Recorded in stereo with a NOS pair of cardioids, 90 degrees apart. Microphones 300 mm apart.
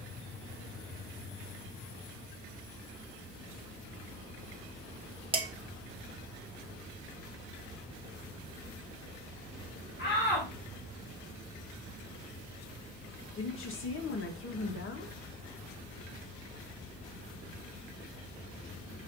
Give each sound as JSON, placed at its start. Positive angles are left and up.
{"t": 5.3, "sound": "dishes clattering", "azimuth_deg": -20, "distance_m": 1.2}
{"t": 10.0, "sound": "a shout", "azimuth_deg": 35, "distance_m": 1.5}
{"t": 13.4, "sound": "a woman speaking", "azimuth_deg": 45, "distance_m": 1.4}